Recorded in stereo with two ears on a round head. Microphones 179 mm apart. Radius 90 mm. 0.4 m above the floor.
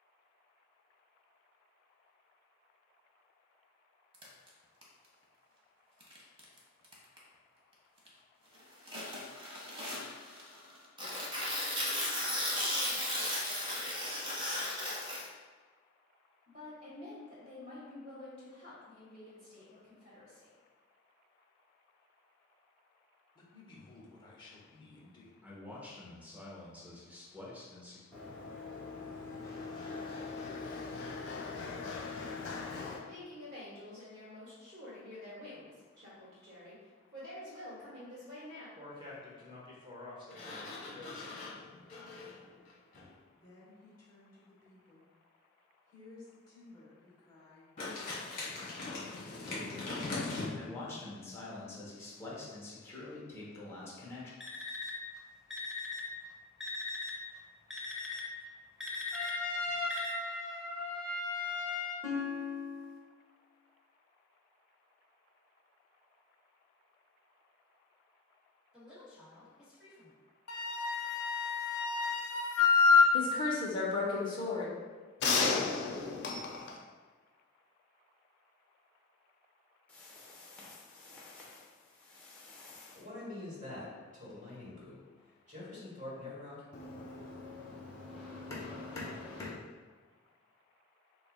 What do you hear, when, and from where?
4.1 s a crack: 25° right (ahead or behind), 0.7 m
11.0 s tearing paper: 25° right (ahead or behind), 1.0 m
16.5 s a woman speaking: 30° right (ahead or behind), 1.5 m
23.4 s a man speaking: 20° left (ahead or behind), 0.9 m
25.4 s a man speaking: 10° right (ahead or behind), 0.8 m
28.1 s running footsteps: centre (ahead or behind), 1.7 m; by 33.0 s 55° left (ahead or behind), 1.3 m
33.1 s a woman speaking: 30° right (ahead or behind), 1.3 m
38.8 s a man speaking: 25° right (ahead or behind), 0.9 m
40.3 s a sliding door: 40° left (ahead or behind), 1.2 m
43.4 s a woman speaking: 20° left (ahead or behind), 1.8 m
47.8 s crumpling: 35° left (ahead or behind), 1.9 m
50.5 s a man speaking: 10° left (ahead or behind), 0.8 m
54.4 s an alarm clock: centre (ahead or behind), 0.6 m
59.1 s a trumpet: centre (ahead or behind), 1.2 m
62.0 s a guitar: 20° right (ahead or behind), 1.1 m
68.7 s a woman speaking: 5° right (ahead or behind), 1.4 m
70.5 s a flute: 75° left (ahead or behind), 0.7 m
73.1 s a woman speaking: 25° left (ahead or behind), 0.8 m
75.2 s a gunshot: 60° left (ahead or behind), 0.8 m
79.9 s a whoosh: 5° left (ahead or behind), 0.8 m
83.0 s a man speaking: 40° right (ahead or behind), 1.6 m
86.7 s running footsteps: 40° left (ahead or behind), 0.8 m; by 89.5 s 10° right (ahead or behind), 3.5 m
88.5 s hammering: 15° left (ahead or behind), 1.0 m